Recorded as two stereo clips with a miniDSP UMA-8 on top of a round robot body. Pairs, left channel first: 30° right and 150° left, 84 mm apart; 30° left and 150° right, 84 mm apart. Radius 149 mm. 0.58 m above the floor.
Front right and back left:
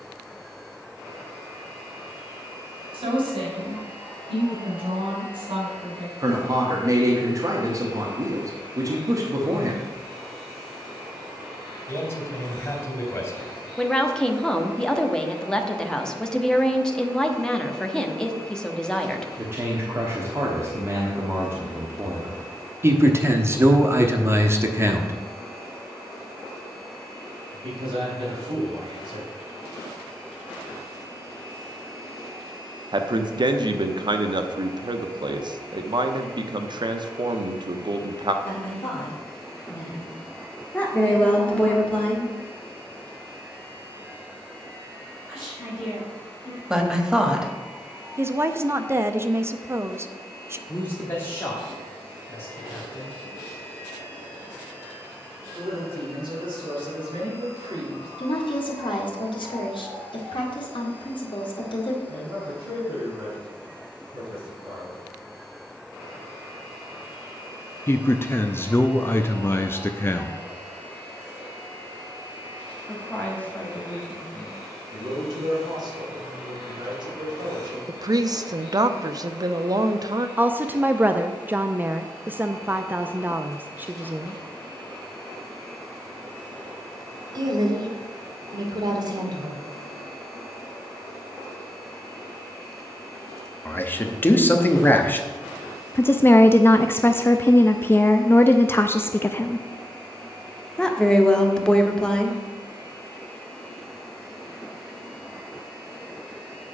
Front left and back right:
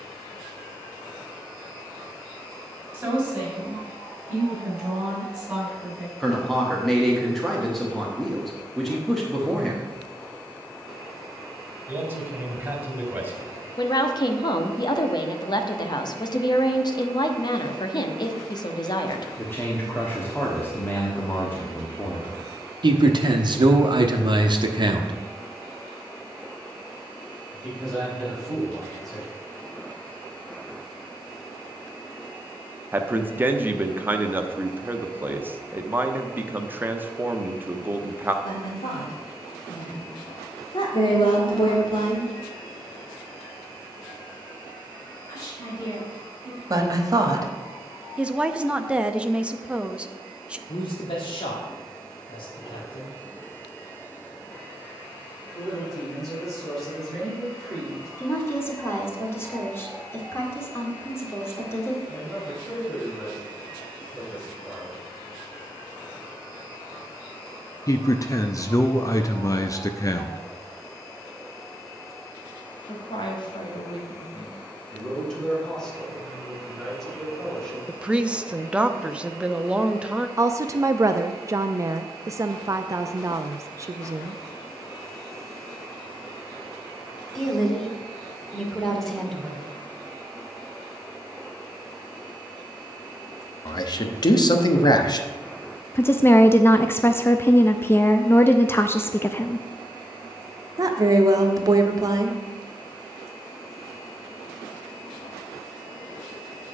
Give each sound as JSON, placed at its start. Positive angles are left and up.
{"t": 2.9, "sound": "a woman speaking", "azimuth_deg": 140, "distance_m": 3.5}
{"t": 6.2, "sound": "a man speaking", "azimuth_deg": 115, "distance_m": 1.3}
{"t": 11.9, "sound": "a man speaking", "azimuth_deg": -85, "distance_m": 2.5}
{"t": 13.8, "sound": "a woman speaking", "azimuth_deg": 50, "distance_m": 1.1}
{"t": 19.4, "sound": "a man speaking", "azimuth_deg": 95, "distance_m": 1.4}
{"t": 22.8, "sound": "a man speaking", "azimuth_deg": -155, "distance_m": 1.1}
{"t": 27.5, "sound": "a man speaking", "azimuth_deg": 115, "distance_m": 4.0}
{"t": 32.9, "sound": "a man speaking", "azimuth_deg": 145, "distance_m": 1.0}
{"t": 38.4, "sound": "a woman speaking", "azimuth_deg": 25, "distance_m": 2.5}
{"t": 40.7, "sound": "a woman speaking", "azimuth_deg": 45, "distance_m": 2.5}
{"t": 45.3, "sound": "a woman speaking", "azimuth_deg": 80, "distance_m": 3.5}
{"t": 46.7, "sound": "a woman speaking", "azimuth_deg": -130, "distance_m": 1.6}
{"t": 48.2, "sound": "a woman speaking", "azimuth_deg": 145, "distance_m": 0.8}
{"t": 50.7, "sound": "a man speaking", "azimuth_deg": 30, "distance_m": 2.0}
{"t": 55.5, "sound": "a woman speaking", "azimuth_deg": 115, "distance_m": 4.5}
{"t": 58.2, "sound": "a woman speaking", "azimuth_deg": -25, "distance_m": 2.0}
{"t": 62.1, "sound": "a man speaking", "azimuth_deg": 135, "distance_m": 4.5}
{"t": 67.9, "sound": "a man speaking", "azimuth_deg": 15, "distance_m": 0.7}
{"t": 72.9, "sound": "a woman speaking", "azimuth_deg": 40, "distance_m": 1.9}
{"t": 74.9, "sound": "a man speaking", "azimuth_deg": 115, "distance_m": 3.5}
{"t": 77.9, "sound": "a woman speaking", "azimuth_deg": 135, "distance_m": 0.8}
{"t": 80.4, "sound": "a woman speaking", "azimuth_deg": -160, "distance_m": 0.6}
{"t": 87.3, "sound": "a woman speaking", "azimuth_deg": 115, "distance_m": 1.8}
{"t": 93.7, "sound": "a man speaking", "azimuth_deg": 30, "distance_m": 1.2}
{"t": 96.0, "sound": "a woman speaking", "azimuth_deg": 0, "distance_m": 0.7}
{"t": 100.8, "sound": "a woman speaking", "azimuth_deg": -110, "distance_m": 1.3}